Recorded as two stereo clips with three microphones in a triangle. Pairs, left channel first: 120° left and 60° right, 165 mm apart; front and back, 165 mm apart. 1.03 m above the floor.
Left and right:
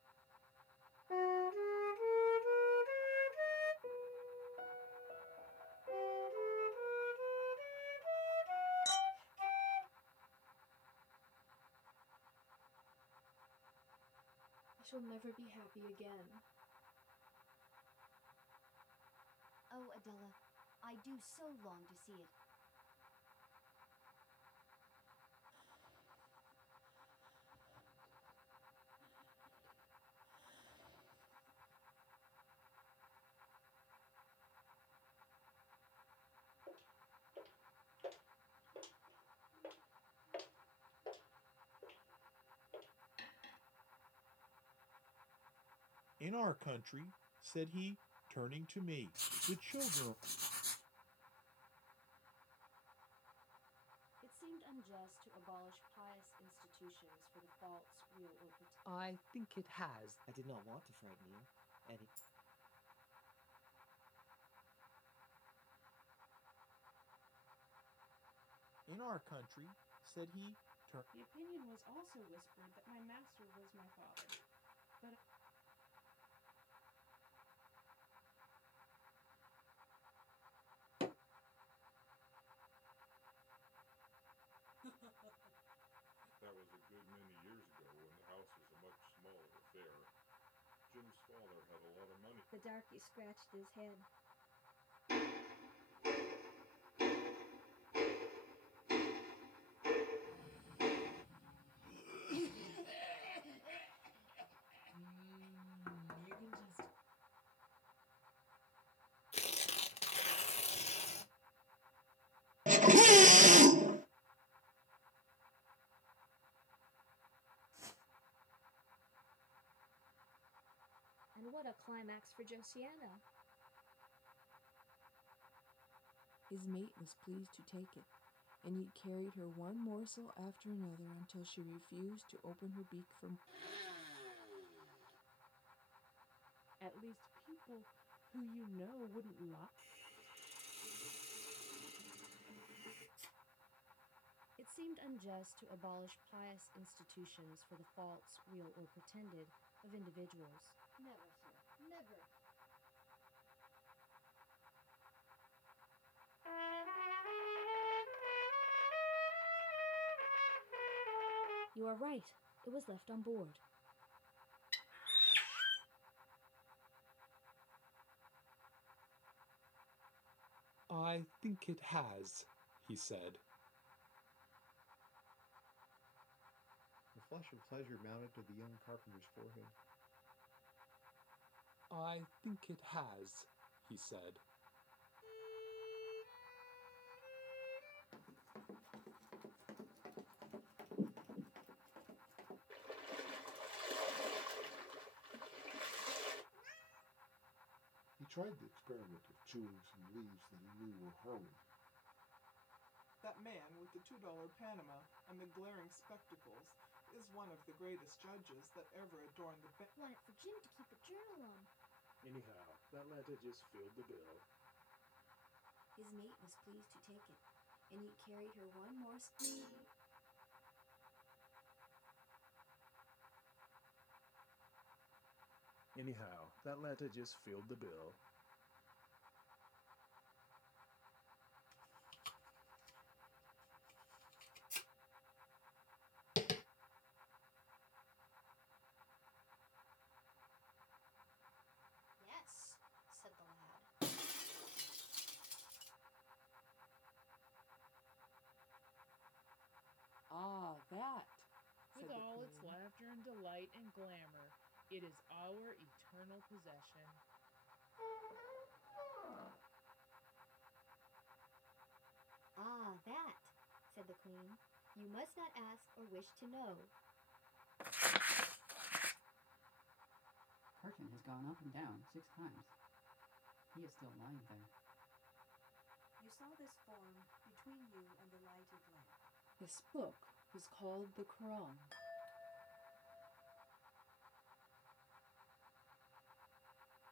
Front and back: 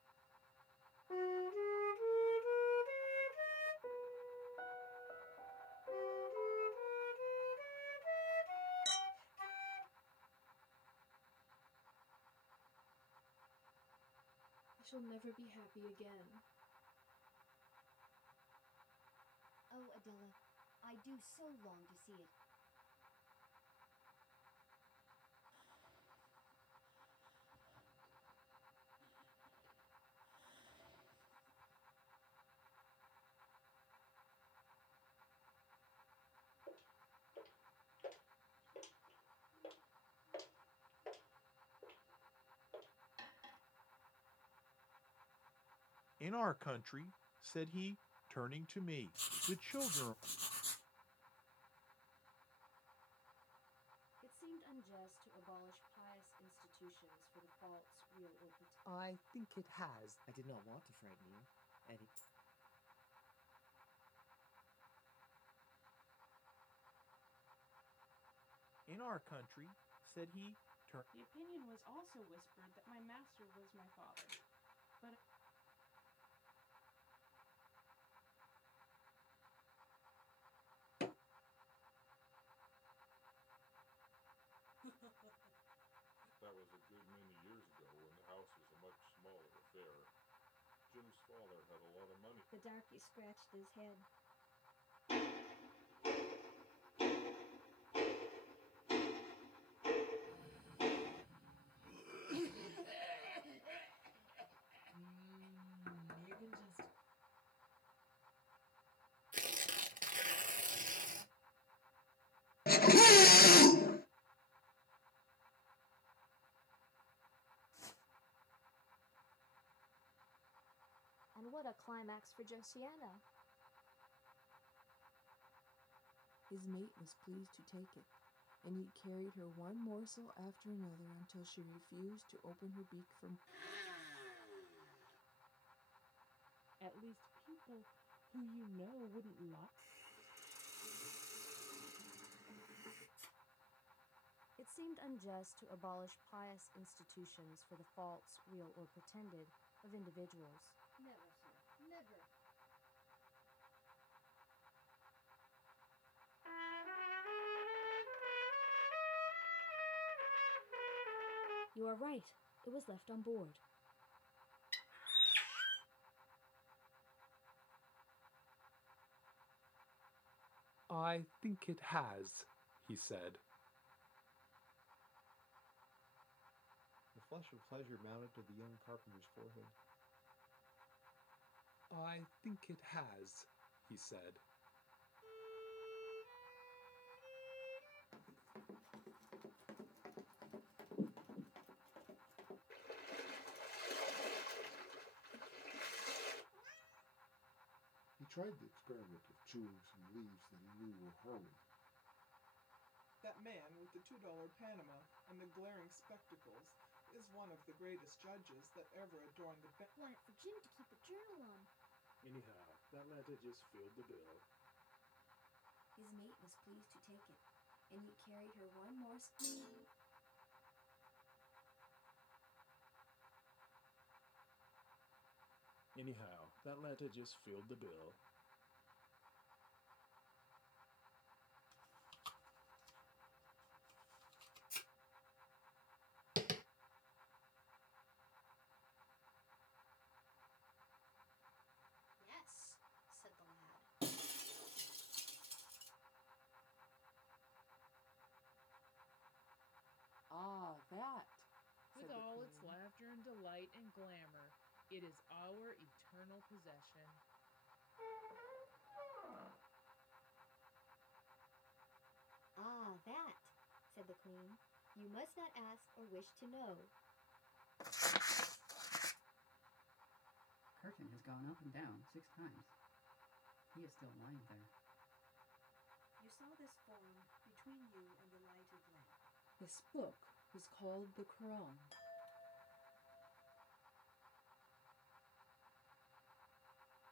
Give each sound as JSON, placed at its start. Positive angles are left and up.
{"t": 1.1, "sound": "a flute", "azimuth_deg": -45, "distance_m": 2.0}
{"t": 3.8, "sound": "a piano", "azimuth_deg": -70, "distance_m": 1.1}
{"t": 5.9, "sound": "a flute", "azimuth_deg": -20, "distance_m": 1.8}
{"t": 8.8, "sound": "a clink", "azimuth_deg": -170, "distance_m": 1.1}
{"t": 14.8, "sound": "a woman speaking", "azimuth_deg": -15, "distance_m": 2.0}
{"t": 19.7, "sound": "a woman speaking", "azimuth_deg": 30, "distance_m": 1.3}
{"t": 25.5, "sound": "whispering", "azimuth_deg": -120, "distance_m": 1.3}
{"t": 36.7, "sound": "footsteps", "azimuth_deg": -30, "distance_m": 2.5}
{"t": 43.2, "sound": "cutlery clinking", "azimuth_deg": 115, "distance_m": 0.8}
{"t": 46.2, "sound": "a man speaking", "azimuth_deg": -85, "distance_m": 0.5}
{"t": 49.1, "sound": "writing", "azimuth_deg": -55, "distance_m": 2.0}
{"t": 54.2, "sound": "a woman speaking", "azimuth_deg": -5, "distance_m": 1.4}
{"t": 58.9, "sound": "a man speaking", "azimuth_deg": 45, "distance_m": 0.6}
{"t": 60.3, "sound": "a man speaking", "azimuth_deg": -15, "distance_m": 0.7}
{"t": 62.2, "sound": "a dropped coin", "azimuth_deg": -85, "distance_m": 0.8}
{"t": 68.9, "sound": "a man speaking", "azimuth_deg": -65, "distance_m": 0.5}
{"t": 71.1, "sound": "a woman speaking", "azimuth_deg": -85, "distance_m": 1.6}
{"t": 74.2, "sound": "a camera shutter", "azimuth_deg": 0, "distance_m": 2.0}
{"t": 81.0, "sound": "hammering", "azimuth_deg": -5, "distance_m": 3.0}
{"t": 84.8, "sound": "laughter", "azimuth_deg": -25, "distance_m": 1.8}
{"t": 86.4, "sound": "a man speaking", "azimuth_deg": -55, "distance_m": 1.8}
{"t": 92.5, "sound": "a woman speaking", "azimuth_deg": -45, "distance_m": 1.5}
{"t": 95.1, "sound": "ticking", "azimuth_deg": -55, "distance_m": 1.7}
{"t": 100.2, "sound": "a cough", "azimuth_deg": 155, "distance_m": 1.7}
{"t": 105.9, "sound": "knocking", "azimuth_deg": -165, "distance_m": 1.3}
{"t": 109.3, "sound": "tearing paper", "azimuth_deg": 160, "distance_m": 0.7}
{"t": 112.7, "sound": "a scream", "azimuth_deg": -20, "distance_m": 0.8}
{"t": 117.7, "sound": "a whoosh", "azimuth_deg": -30, "distance_m": 0.5}
{"t": 121.3, "sound": "a woman speaking", "azimuth_deg": -70, "distance_m": 0.7}
{"t": 126.5, "sound": "a woman speaking", "azimuth_deg": 60, "distance_m": 0.5}
{"t": 133.5, "sound": "a blender", "azimuth_deg": -5, "distance_m": 3.0}
{"t": 136.8, "sound": "a woman speaking", "azimuth_deg": -150, "distance_m": 0.7}
{"t": 139.8, "sound": "a hiss", "azimuth_deg": -110, "distance_m": 1.1}
{"t": 143.2, "sound": "a thud", "azimuth_deg": -75, "distance_m": 1.5}
{"t": 144.6, "sound": "a woman speaking", "azimuth_deg": -75, "distance_m": 0.5}
{"t": 151.0, "sound": "a woman speaking", "azimuth_deg": 10, "distance_m": 1.7}
{"t": 156.4, "sound": "a trumpet", "azimuth_deg": 150, "distance_m": 1.7}
{"t": 161.8, "sound": "a woman speaking", "azimuth_deg": -30, "distance_m": 0.6}
{"t": 164.7, "sound": "a bird", "azimuth_deg": 60, "distance_m": 0.7}
{"t": 170.9, "sound": "a man speaking", "azimuth_deg": -100, "distance_m": 0.6}
{"t": 177.2, "sound": "a man speaking", "azimuth_deg": 135, "distance_m": 0.9}
{"t": 181.9, "sound": "a man speaking", "azimuth_deg": 0, "distance_m": 0.7}
{"t": 185.2, "sound": "a violin", "azimuth_deg": 135, "distance_m": 1.1}
{"t": 188.1, "sound": "running footsteps", "azimuth_deg": 135, "distance_m": 1.1}
{"t": 192.7, "sound": "a splash", "azimuth_deg": 0, "distance_m": 1.7}
{"t": 196.5, "sound": "a cat meowing", "azimuth_deg": 125, "distance_m": 1.6}
{"t": 198.2, "sound": "a man speaking", "azimuth_deg": -15, "distance_m": 1.9}
{"t": 203.2, "sound": "a woman speaking", "azimuth_deg": -165, "distance_m": 1.9}
{"t": 210.0, "sound": "a woman speaking", "azimuth_deg": 155, "distance_m": 1.1}
{"t": 212.2, "sound": "a man speaking", "azimuth_deg": -35, "distance_m": 2.0}
{"t": 216.0, "sound": "a woman speaking", "azimuth_deg": -25, "distance_m": 2.5}
{"t": 219.4, "sound": "a clunk", "azimuth_deg": -60, "distance_m": 1.8}
{"t": 225.9, "sound": "a man speaking", "azimuth_deg": 50, "distance_m": 0.6}
{"t": 231.7, "sound": "chewing", "azimuth_deg": 125, "distance_m": 1.3}
{"t": 234.7, "sound": "a thud", "azimuth_deg": -25, "distance_m": 1.9}
{"t": 236.4, "sound": "tapping", "azimuth_deg": 150, "distance_m": 0.7}
{"t": 242.2, "sound": "a woman speaking", "azimuth_deg": -15, "distance_m": 2.5}
{"t": 244.0, "sound": "breaking glass", "azimuth_deg": -140, "distance_m": 1.3}
{"t": 250.3, "sound": "a woman speaking", "azimuth_deg": 60, "distance_m": 0.8}
{"t": 251.9, "sound": "a woman speaking", "azimuth_deg": -25, "distance_m": 0.6}
{"t": 258.0, "sound": "a squeak", "azimuth_deg": 125, "distance_m": 0.8}
{"t": 262.6, "sound": "a woman speaking", "azimuth_deg": -30, "distance_m": 1.0}
{"t": 267.8, "sound": "crumpling", "azimuth_deg": 0, "distance_m": 0.5}
{"t": 270.8, "sound": "a man speaking", "azimuth_deg": -10, "distance_m": 3.0}
{"t": 276.2, "sound": "a woman speaking", "azimuth_deg": -170, "distance_m": 2.0}
{"t": 279.6, "sound": "a woman speaking", "azimuth_deg": -15, "distance_m": 1.5}
{"t": 281.9, "sound": "a chime", "azimuth_deg": 40, "distance_m": 0.7}